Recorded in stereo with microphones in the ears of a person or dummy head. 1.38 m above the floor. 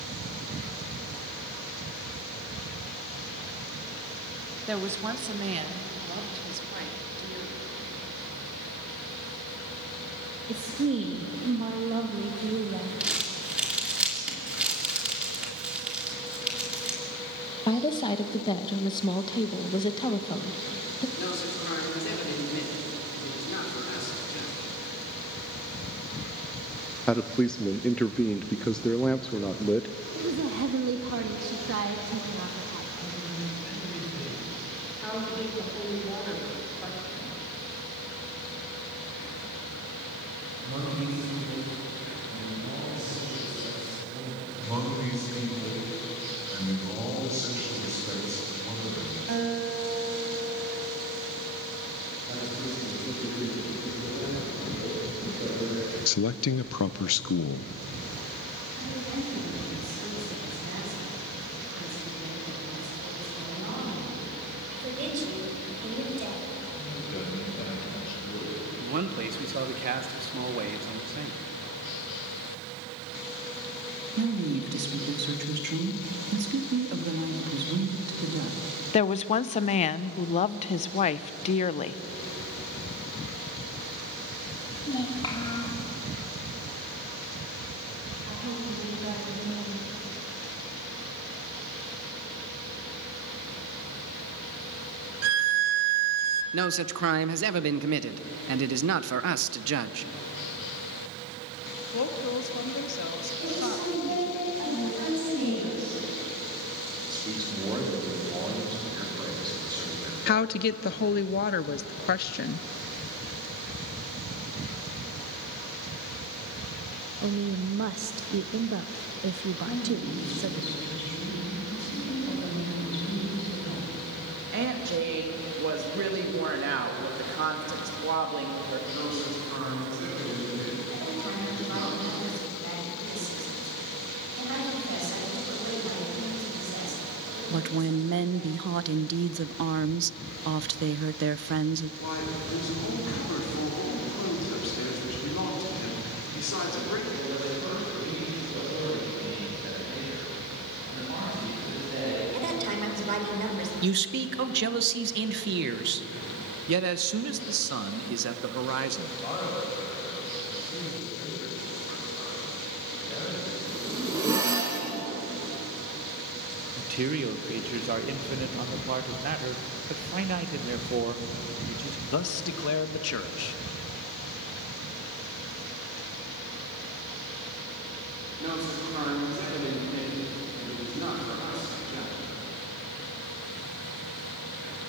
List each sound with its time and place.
4.7 s a woman speaking: centre (ahead or behind), 1.1 m; by 7.7 s 60° right (ahead or behind), 3.5 m
10.5 s a woman speaking: 35° right (ahead or behind), 1.6 m
13.0 s crumpling: 5° right (ahead or behind), 3.5 m
17.7 s a woman speaking: 25° left (ahead or behind), 1.3 m
21.2 s a man speaking: 60° left (ahead or behind), 5 m
27.1 s a man speaking: 5° left (ahead or behind), 0.5 m
30.1 s a woman speaking: 75° right (ahead or behind), 1.6 m
33.0 s a man speaking: centre (ahead or behind), 9 m
35.0 s a woman speaking: centre (ahead or behind), 4 m
40.6 s a man speaking: 55° right (ahead or behind), 7.5 m
44.6 s a man speaking: 15° right (ahead or behind), 6.5 m
49.3 s a guitar: 65° right (ahead or behind), 3.5 m
52.3 s a man speaking: 40° right (ahead or behind), 8 m
56.1 s a man speaking: 75° left (ahead or behind), 0.6 m
58.8 s a woman speaking: 70° right (ahead or behind), 10 m
64.7 s a woman speaking: 40° right (ahead or behind), 6.5 m
66.8 s a man speaking: 50° left (ahead or behind), 7 m
68.8 s a man speaking: 45° right (ahead or behind), 1.4 m
74.2 s a woman speaking: 55° right (ahead or behind), 1.7 m
78.9 s a woman speaking: 35° left (ahead or behind), 0.5 m
84.6 s a child speaking: 20° left (ahead or behind), 2.0 m
88.3 s a woman speaking: 45° right (ahead or behind), 3 m
95.2 s a violin: 80° right, 1.8 m
96.5 s a man speaking: 75° right (ahead or behind), 0.7 m
101.9 s a woman speaking: 85° left, 2 m
103.4 s a woman speaking: 75° right (ahead or behind), 9 m
107.0 s a man speaking: 25° right (ahead or behind), 3.5 m
110.3 s a woman speaking: 50° left (ahead or behind), 0.6 m
117.2 s a woman speaking: 70° right (ahead or behind), 0.6 m
119.7 s a woman speaking: 30° left (ahead or behind), 7.5 m
124.5 s a woman speaking: 60° right (ahead or behind), 2.5 m
128.9 s a man speaking: 80° right, 8 m
130.9 s a woman speaking: 75° right (ahead or behind), 8 m
137.5 s a woman speaking: 60° right (ahead or behind), 0.5 m
142.0 s a man speaking: 80° left, 4 m
147.1 s a man speaking: 50° right (ahead or behind), 9 m
152.3 s a woman speaking: 40° right (ahead or behind), 4.5 m
153.8 s a man speaking: 60° right (ahead or behind), 1.5 m
156.7 s a man speaking: 80° right, 0.9 m
159.2 s a man speaking: 20° left (ahead or behind), 7 m
163.7 s a zipper: 15° right (ahead or behind), 3.5 m
166.8 s a man speaking: 45° right (ahead or behind), 1.3 m
172.1 s a man speaking: 70° left (ahead or behind), 1.2 m
178.4 s a man speaking: 35° right (ahead or behind), 4.5 m